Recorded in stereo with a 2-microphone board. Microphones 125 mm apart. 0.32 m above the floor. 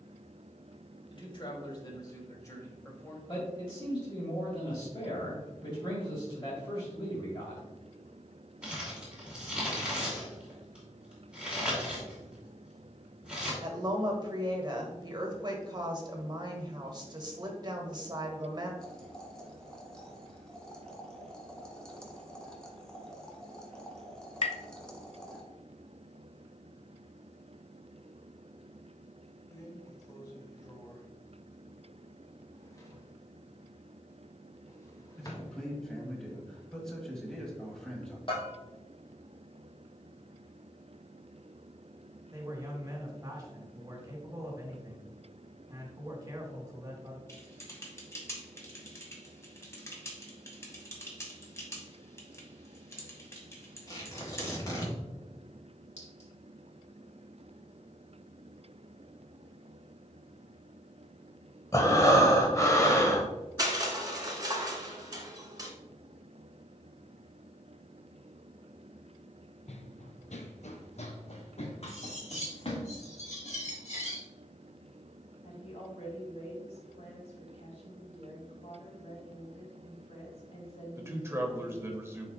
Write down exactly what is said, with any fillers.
The two travelers then resumed their journey from Fort. But it seems to be more than a spare, which brings us to that first lead we got. At Loma Prieta, the earthquake caused a mine house to slip down the side of a mountain. Family dinner, but such as it is, our friends are. They were young men of passion who were capable of anything, and who were careful to let others. The two travelers then resumed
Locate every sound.
1.1 s a man speaking: 45° left (ahead or behind), 1.7 m; by 3.2 s 15° left (ahead or behind), 1.7 m
3.3 s a man speaking: 40° left (ahead or behind), 1.8 m
8.6 s crumpling: 10° right (ahead or behind), 3 m
13.6 s a woman speaking: 35° right (ahead or behind), 1.2 m
18.8 s boiling: 5° left (ahead or behind), 1.1 m
24.4 s tapping: 55° left (ahead or behind), 0.5 m
29.5 s a drawer: 25° left (ahead or behind), 1.2 m
35.2 s a man speaking: 5° left (ahead or behind), 1.8 m
38.3 s a bell: 45° left (ahead or behind), 2.5 m
42.3 s a man speaking: 30° right (ahead or behind), 1.6 m
47.3 s typing on a keyboard: 20° left (ahead or behind), 1.4 m
53.9 s tearing paper: 30° left (ahead or behind), 2.5 m
56.0 s a clink: 60° left (ahead or behind), 2.5 m
61.7 s breathing: 25° left (ahead or behind), 0.9 m
63.6 s crushing: 30° right (ahead or behind), 1.2 m
69.7 s running footsteps: 60° left (ahead or behind), 0.6 m; by 72.9 s 50° left (ahead or behind), 2.0 m
71.9 s cutlery clinking: 65° left (ahead or behind), 1.8 m
75.4 s a woman speaking: 60° left (ahead or behind), 2.5 m
81.0 s a man speaking: 20° right (ahead or behind), 1.0 m